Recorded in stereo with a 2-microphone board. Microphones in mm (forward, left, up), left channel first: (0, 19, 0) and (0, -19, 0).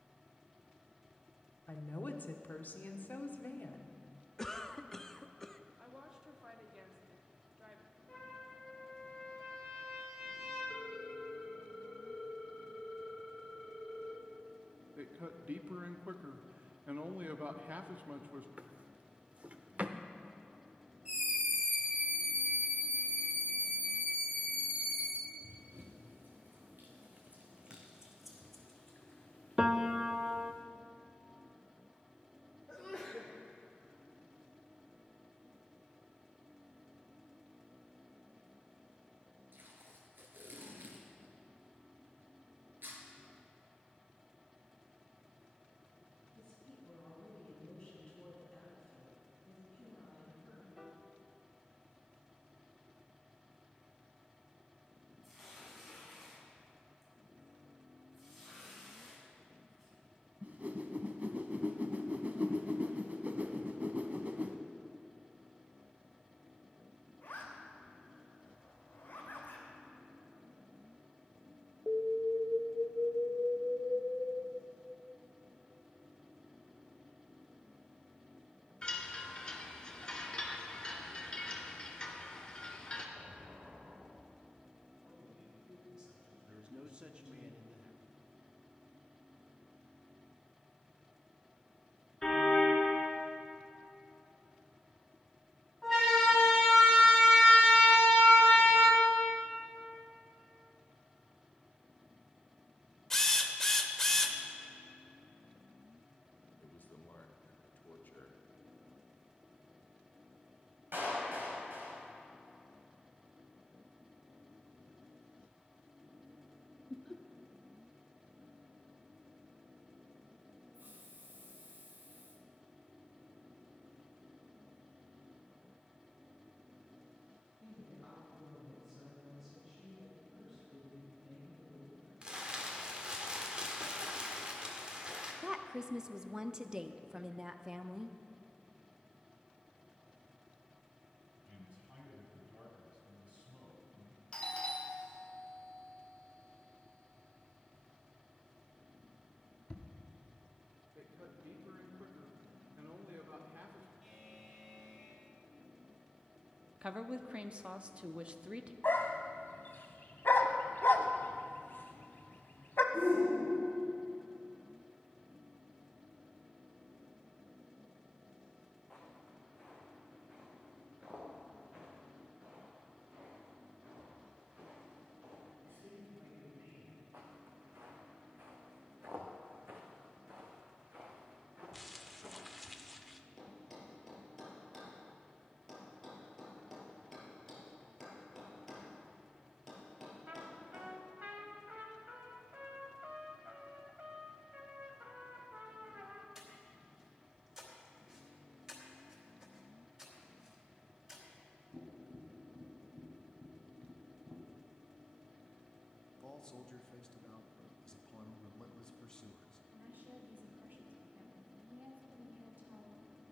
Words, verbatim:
I know it, said Percy, and so is Van. I watched her fight against it. Drive. It cut deeper and quicker, and only about half as much was... No such man in Christmas was one to date from In That Family. It cut deeper and quicker, and only about half of it. Cover with cream sauce, to which three t- Soldier faced about is upon relentless pursuers. And I shared these impressions with him. He has been here till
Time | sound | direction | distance
1.7 | a woman speaking | 55° left (ahead or behind) | 1.0 m
4.4 | a cough | 10° left (ahead or behind) | 0.6 m
5.8 | a woman speaking | 15° right (ahead or behind) | 1.1 m
8.1 | a trumpet | 25° left (ahead or behind) | 5.5 m
10.7 | a ringtone | 10° left (ahead or behind) | 1.9 m
15.0 | a man speaking | 40° right (ahead or behind) | 0.8 m
18.6 | a drawer | 40° right (ahead or behind) | 0.6 m
21.1 | a scream | 35° right (ahead or behind) | 4.5 m
25.4 | running footsteps | 75° right (ahead or behind) | 3.5 m
29.6 | a piano | 25° right (ahead or behind) | 0.6 m
32.7 | a sneeze | 15° left (ahead or behind) | 1.6 m
39.5 | tape being pulled | 65° right (ahead or behind) | 2.5 m
46.4 | a woman speaking | 20° left (ahead or behind) | 5.5 m
50.8 | a piano | centre (ahead or behind) | 0.9 m
55.2 | tearing paper | centre (ahead or behind) | 4.5 m
60.4 | a whoosh | 45° right (ahead or behind) | 0.9 m
67.2 | a zipper | 55° left (ahead or behind) | 2.5 m
71.9 | an alarm | 15° left (ahead or behind) | 1.0 m
78.8 | a chime | 20° left (ahead or behind) | 1.9 m
83.2 | an explosion | 55° right (ahead or behind) | 1.5 m
85.0 | a man speaking | 20° right (ahead or behind) | 4 m
86.5 | a man speaking | 30° right (ahead or behind) | 0.8 m
92.2 | a car horn | 10° left (ahead or behind) | 3 m
95.8 | a siren | 5° right (ahead or behind) | 4 m
103.1 | a drill | 15° left (ahead or behind) | 1.0 m
106.6 | a man speaking | 55° left (ahead or behind) | 0.9 m
110.9 | a clap | 70° right (ahead or behind) | 4 m
116.9 | laughter | 10° left (ahead or behind) | 0.6 m
120.7 | a hiss | 65° right (ahead or behind) | 1.7 m
127.6 | a woman speaking | 5° right (ahead or behind) | 4 m
132.2 | crumpling | 25° right (ahead or behind) | 1.8 m
135.4 | a woman speaking | 15° right (ahead or behind) | 0.6 m
141.4 | a man speaking | 35° right (ahead or behind) | 3.5 m
144.3 | a doorbell | 25° left (ahead or behind) | 1.4 m
150.9 | a man speaking | 60° right (ahead or behind) | 1.3 m
154.0 | a buzzer | 5° right (ahead or behind) | 3.5 m
156.8 | a woman speaking | 30° right (ahead or behind) | 0.6 m
158.8 | a dog barking | 65° left (ahead or behind) | 0.9 m
162.9 | a shout | 65° right (ahead or behind) | 5 m
168.9 | footsteps | 10° left (ahead or behind) | 3 m
175.6 | a man speaking | 80° right | 5.5 m
177.1 | footsteps | 80° right | 3.5 m
181.7 | crumpling | centre (ahead or behind) | 0.8 m
183.4 | a thud | 5° left (ahead or behind) | 3.5 m
190.3 | a trumpet | 55° right (ahead or behind) | 1.4 m
196.3 | breathing | 15° right (ahead or behind) | 3.5 m
201.7 | tapping | 45° right (ahead or behind) | 2.5 m
206.2 | a man speaking | 20° left (ahead or behind) | 0.9 m
209.7 | a woman speaking | 55° right (ahead or behind) | 1.9 m